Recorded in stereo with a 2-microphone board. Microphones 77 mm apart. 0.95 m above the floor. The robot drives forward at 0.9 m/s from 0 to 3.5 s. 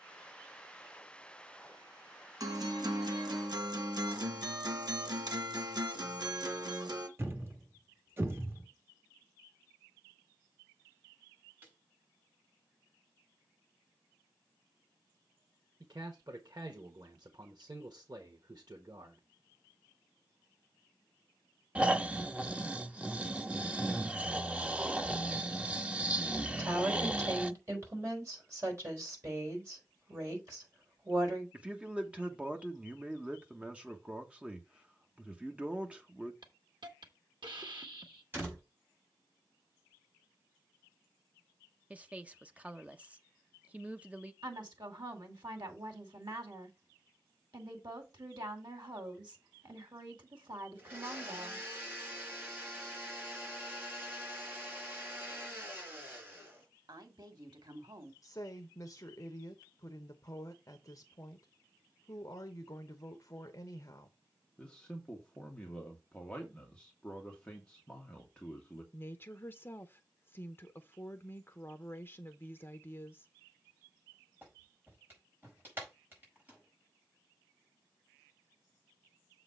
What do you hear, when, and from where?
2.4 s a guitar: 55° right (ahead or behind), 1.7 m; by 7.1 s 60° right (ahead or behind), 1.5 m
7.2 s a thud: 30° right (ahead or behind), 0.9 m
11.6 s a snare drum: 25° right (ahead or behind), 4 m
15.8 s a man speaking: 60° right (ahead or behind), 1.4 m
21.8 s snoring: 15° right (ahead or behind), 0.6 m
26.5 s a woman speaking: 35° right (ahead or behind), 4 m
31.5 s a man speaking: 15° right (ahead or behind), 1.2 m
36.4 s a hiss: 75° right (ahead or behind), 1.6 m
38.3 s a door slam: 30° right (ahead or behind), 4.5 m
41.9 s a woman speaking: 20° right (ahead or behind), 0.7 m
44.4 s a woman speaking: 70° right (ahead or behind), 2.5 m
50.8 s a blender: 25° right (ahead or behind), 3.5 m
56.9 s a woman speaking: 70° right (ahead or behind), 1.7 m
58.2 s a woman speaking: 45° left (ahead or behind), 0.9 m
64.6 s a man speaking: 10° left (ahead or behind), 1.6 m
68.9 s a woman speaking: 25° left (ahead or behind), 0.6 m
74.4 s a clap: 25° right (ahead or behind), 4.5 m
76.3 s a microwave: 20° right (ahead or behind), 6.5 m